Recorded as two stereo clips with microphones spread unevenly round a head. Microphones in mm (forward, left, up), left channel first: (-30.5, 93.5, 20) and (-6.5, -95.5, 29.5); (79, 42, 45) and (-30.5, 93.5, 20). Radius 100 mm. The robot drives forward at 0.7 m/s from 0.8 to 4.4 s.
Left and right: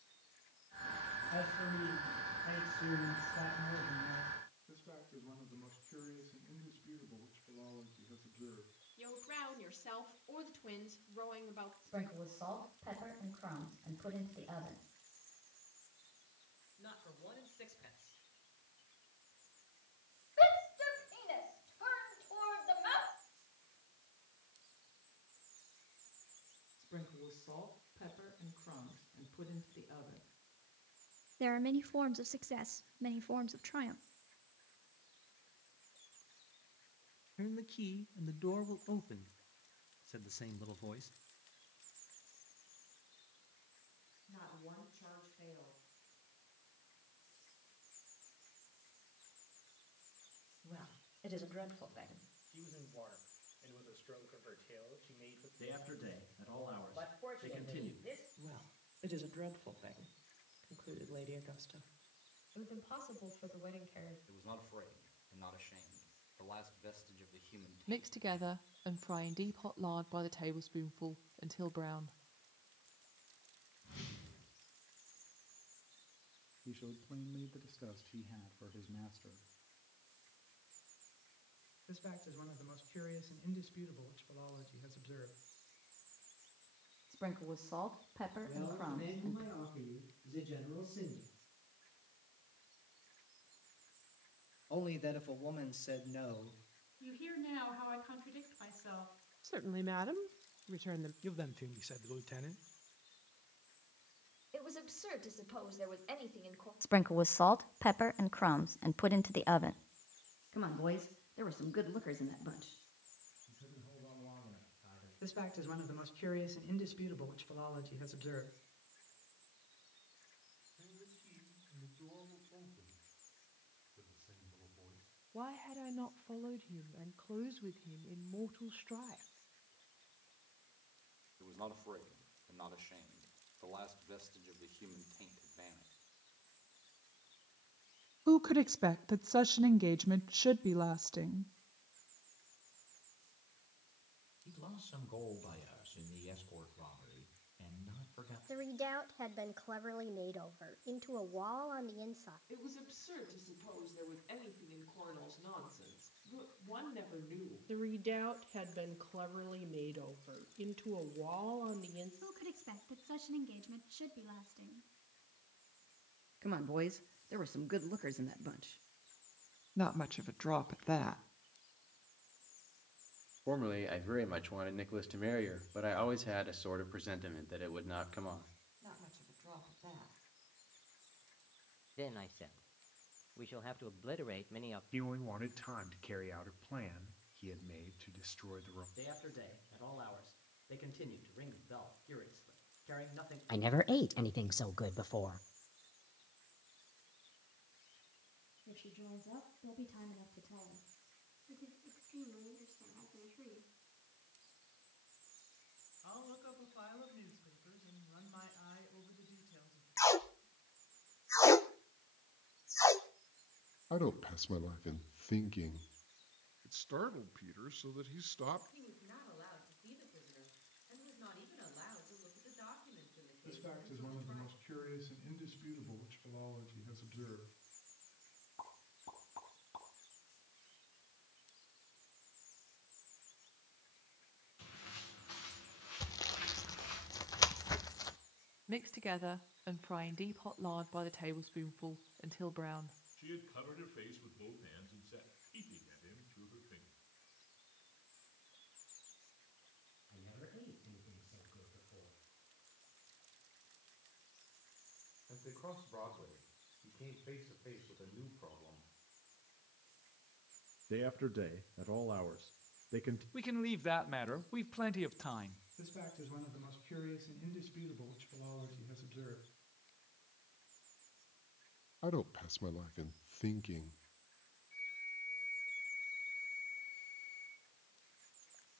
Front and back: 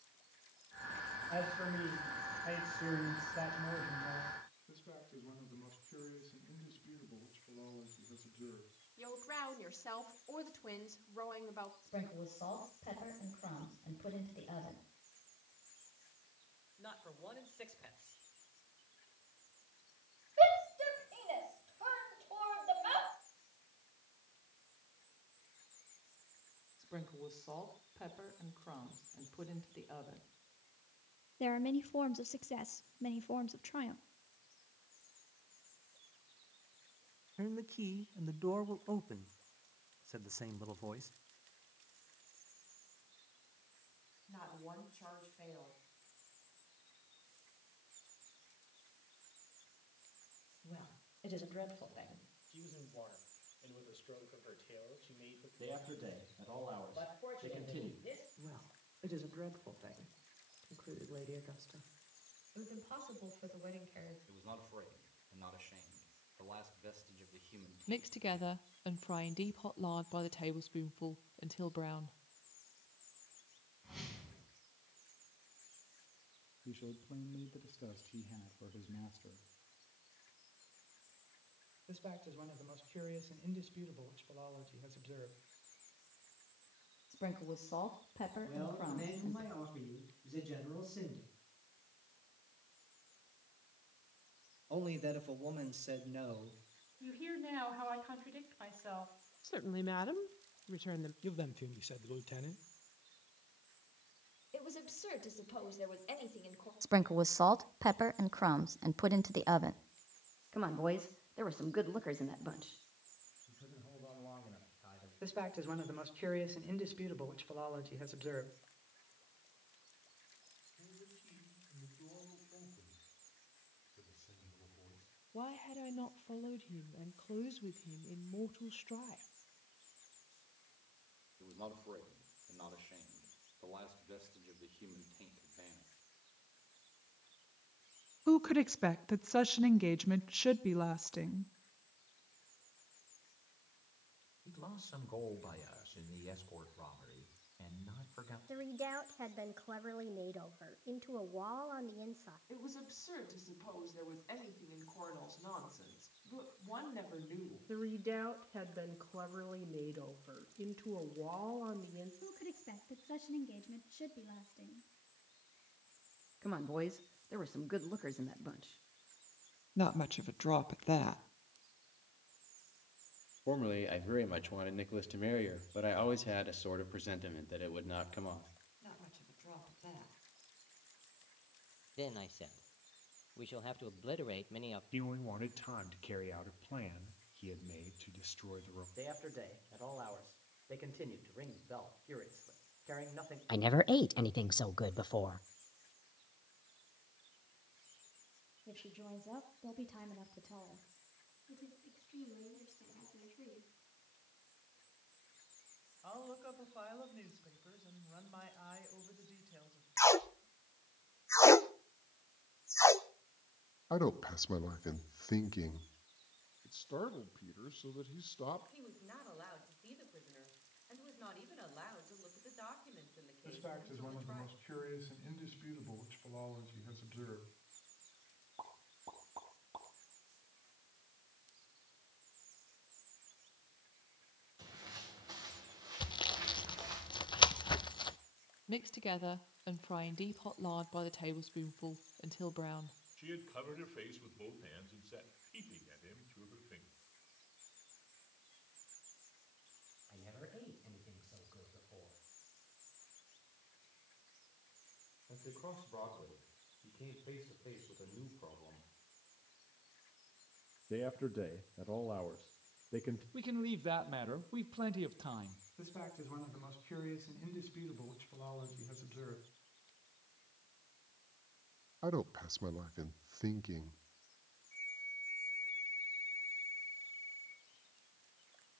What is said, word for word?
As for me, I experienced that more than that. This fact is one of the most curious and indisputable which philology has observed. You'll drown yourself or the twins rowing about. Sprinkle with salt, pepper, and crumbs and put into the oven. Not for one and sixpence. Mister Penis, turn toward the mouth. Sprinkle with salt, pepper, and crumbs and put into the oven. There are many forms of success, many forms of triumph. Turn the key and the door will open, said the same little voice. Not one charge failed. Well, it is a dreadful thing. She was in water, and with a stroke of her tail, she made with... Day after day, at all hours, but they continued. This... Well, it is a dreadful thing, concluded Lady Augusta. It was impossible for the wedding carriage. It was not afraid, and not ashamed. The last vestige of the human... Mix together and fry in deep hot lard by the tablespoonful until brown. He showed plainly the disgust he had for his master. This fact is one of the most curious and indisputable which philology has observed. Sprinkle with salt, pepper, well, and crumbs. The man whom I offer you is a General Cindy. Only that if a woman said no... You hear now how I contradict myself. Certainly, madam. Return them. Give them to me, said the lieutenant. It was absurd to suppose there was anything in... Sprinkle with salt, pepper, and crumbs, and put into the oven. Come on, boys. There were some good lookers in that bunch. You couldn't hold on long enough to tie them. This fact is one of the most curious and indisputable which philology has observed. Turn the key and the door will open, said the same little voice. Why had I not followed him and closed with him in mortal strife? It was not afraid and not ashamed. The last vestige of the human taint had vanished. Who could expect that such an engagement should be lasting? He'd lost some gold by us in the escort robbery, and not forgot... The redoubt had been cleverly made over, into a wall on the inside. It was absurd to suppose there was anything in Cornell's nonsense, but one never knew. The redoubt had been cleverly made over, into a wall on the inside. Who could expect that such an engagement should be lasting? Come on, boys. There were some good lookers in that bunch. Not much of a drop at that. Formerly, I very much wanted Nicholas to marry her, but I always had a sort of presentiment that it would not come off. Not much of a drop at that. Then I said, we shall have to obliterate many of... He only wanted time to carry out a plan he had made to destroy the... Ro day after day, at all hours, they continued to ring the bell furiously, carrying nothing... I never ate anything so good before. If she joins up, there'll be time enough to tell her. This is extremely interesting, I can assure you. I'll look up a file of newspapers and run my eye over the details of... I don't pass my life in thinking. It startled Peter so that he stopped. He was not allowed to see the prisoner, and was not even allowed to look at the documents in the case. This fact is one of the most curious and indisputable which philology has observed. Mix together and fry in deep hot lard by the tablespoonful until brown. She had covered her face with both hands and sat peeping at him through her fingers. I never ate anything so good before. As they crossed Broadway, he came face to face with a new problem. Day after day, at all hours, they can... We can leave that matter. We've plenty of time. This fact is one of the most curious and indisputable which philology has observed. I don't pass my life in thinking.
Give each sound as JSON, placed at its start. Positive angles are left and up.
{"t": 1.3, "sound": "a man speaking", "azimuth_deg": 55, "distance_m": 7.0}
{"t": 4.7, "sound": "a man speaking", "azimuth_deg": 20, "distance_m": 9.5}
{"t": 9.0, "sound": "a woman speaking", "azimuth_deg": 40, "distance_m": 3.0}
{"t": 11.8, "sound": "a woman speaking", "azimuth_deg": -5, "distance_m": 5.5}
{"t": 16.8, "sound": "a man speaking", "azimuth_deg": 55, "distance_m": 4.5}
{"t": 20.4, "sound": "a shout", "azimuth_deg": 130, "distance_m": 5.5}
{"t": 26.8, "sound": "a woman speaking", "azimuth_deg": 65, "distance_m": 2.5}
{"t": 31.4, "sound": "a woman speaking", "azimuth_deg": -55, "distance_m": 0.7}
{"t": 37.4, "sound": "a man speaking", "azimuth_deg": 100, "distance_m": 0.9}
{"t": 44.3, "sound": "a woman speaking", "azimuth_deg": 55, "distance_m": 7.0}
{"t": 50.6, "sound": "a woman speaking", "azimuth_deg": 10, "distance_m": 5.5}
{"t": 52.5, "sound": "a man speaking", "azimuth_deg": 15, "distance_m": 5.0}
{"t": 55.6, "sound": "a man speaking", "azimuth_deg": 110, "distance_m": 8.0}
{"t": 56.9, "sound": "a man speaking", "azimuth_deg": 10, "distance_m": 5.0}
{"t": 58.4, "sound": "a woman speaking", "azimuth_deg": -140, "distance_m": 2.5}
{"t": 62.5, "sound": "a woman speaking", "azimuth_deg": 150, "distance_m": 4.5}
{"t": 64.3, "sound": "a man speaking", "azimuth_deg": 145, "distance_m": 3.5}
{"t": 67.9, "sound": "a woman speaking", "azimuth_deg": -25, "distance_m": 0.5}
{"t": 73.8, "sound": "a whoosh", "azimuth_deg": 65, "distance_m": 8.5}
{"t": 76.7, "sound": "a man speaking", "azimuth_deg": 10, "distance_m": 1.5}
{"t": 81.9, "sound": "a man speaking", "azimuth_deg": 125, "distance_m": 3.5}
{"t": 87.1, "sound": "a woman speaking", "azimuth_deg": 5, "distance_m": 1.8}
{"t": 88.4, "sound": "a man speaking", "azimuth_deg": 60, "distance_m": 10.0}
{"t": 94.7, "sound": "a man speaking", "azimuth_deg": 145, "distance_m": 2.0}
{"t": 97.0, "sound": "a woman speaking", "azimuth_deg": 80, "distance_m": 6.5}
{"t": 99.4, "sound": "a woman speaking", "azimuth_deg": -40, "distance_m": 0.5}
{"t": 101.2, "sound": "a man speaking", "azimuth_deg": 10, "distance_m": 0.8}
{"t": 104.5, "sound": "a woman speaking", "azimuth_deg": 5, "distance_m": 4.5}
{"t": 106.8, "sound": "a woman speaking", "azimuth_deg": 165, "distance_m": 0.5}
{"t": 110.5, "sound": "a woman speaking", "azimuth_deg": 80, "distance_m": 1.5}
{"t": 113.5, "sound": "a man speaking", "azimuth_deg": 50, "distance_m": 5.0}
{"t": 115.2, "sound": "a man speaking", "azimuth_deg": 75, "distance_m": 3.5}
{"t": 120.8, "sound": "a man speaking", "azimuth_deg": 0, "distance_m": 5.0}
{"t": 125.3, "sound": "a woman speaking", "azimuth_deg": 0, "distance_m": 1.0}
{"t": 131.4, "sound": "a man speaking", "azimuth_deg": -150, "distance_m": 3.0}
{"t": 138.3, "sound": "a woman speaking", "azimuth_deg": -140, "distance_m": 0.6}
{"t": 144.4, "sound": "a man speaking", "azimuth_deg": 35, "distance_m": 4.0}
{"t": 148.5, "sound": "a woman speaking", "azimuth_deg": -155, "distance_m": 1.1}
{"t": 152.5, "sound": "a woman speaking", "azimuth_deg": 40, "distance_m": 9.0}
{"t": 157.7, "sound": "a woman speaking", "azimuth_deg": -140, "distance_m": 1.9}
{"t": 162.2, "sound": "a woman speaking", "azimuth_deg": -70, "distance_m": 1.4}
{"t": 166.4, "sound": "a woman speaking", "azimuth_deg": -125, "distance_m": 0.7}
{"t": 169.8, "sound": "a woman speaking", "azimuth_deg": 15, "distance_m": 0.6}
{"t": 173.5, "sound": "a man speaking", "azimuth_deg": 5, "distance_m": 1.7}
{"t": 178.8, "sound": "a woman speaking", "azimuth_deg": -10, "distance_m": 4.5}
{"t": 182.0, "sound": "a man speaking", "azimuth_deg": 15, "distance_m": 1.0}
{"t": 184.9, "sound": "a man speaking", "azimuth_deg": 10, "distance_m": 1.5}
{"t": 189.0, "sound": "a man speaking", "azimuth_deg": 85, "distance_m": 4.0}
{"t": 193.5, "sound": "a woman speaking", "azimuth_deg": 30, "distance_m": 0.6}
{"t": 198.7, "sound": "a woman speaking", "azimuth_deg": 65, "distance_m": 2.0}
{"t": 201.5, "sound": "a woman speaking", "azimuth_deg": 0, "distance_m": 10.0}
{"t": 206.0, "sound": "a woman speaking", "azimuth_deg": 70, "distance_m": 5.0}
{"t": 210.0, "sound": "tape being pulled", "azimuth_deg": 45, "distance_m": 0.7}
{"t": 213.9, "sound": "a man speaking", "azimuth_deg": 35, "distance_m": 1.1}
{"t": 216.7, "sound": "a man speaking", "azimuth_deg": -85, "distance_m": 0.8}
{"t": 218.7, "sound": "a woman speaking", "azimuth_deg": 55, "distance_m": 5.0}
{"t": 223.4, "sound": "a man speaking", "azimuth_deg": 50, "distance_m": 7.5}
{"t": 228.6, "sound": "a pop", "azimuth_deg": 105, "distance_m": 3.0}
{"t": 234.6, "sound": "footsteps", "azimuth_deg": 95, "distance_m": 4.5}
{"t": 236.0, "sound": "sawing", "azimuth_deg": 30, "distance_m": 0.7}
{"t": 238.7, "sound": "a woman speaking", "azimuth_deg": -5, "distance_m": 0.9}
{"t": 243.2, "sound": "a man speaking", "azimuth_deg": 70, "distance_m": 5.5}
{"t": 250.1, "sound": "a woman speaking", "azimuth_deg": 65, "distance_m": 6.0}
{"t": 255.3, "sound": "a man speaking", "azimuth_deg": 20, "distance_m": 4.5}
{"t": 260.9, "sound": "a man speaking", "azimuth_deg": -115, "distance_m": 0.8}
{"t": 263.3, "sound": "a man speaking", "azimuth_deg": 180, "distance_m": 0.9}
{"t": 265.8, "sound": "a man speaking", "azimuth_deg": 45, "distance_m": 7.5}
{"t": 272.0, "sound": "a man speaking", "azimuth_deg": 135, "distance_m": 0.6}
{"t": 274.7, "sound": "a flute", "azimuth_deg": 125, "distance_m": 7.0}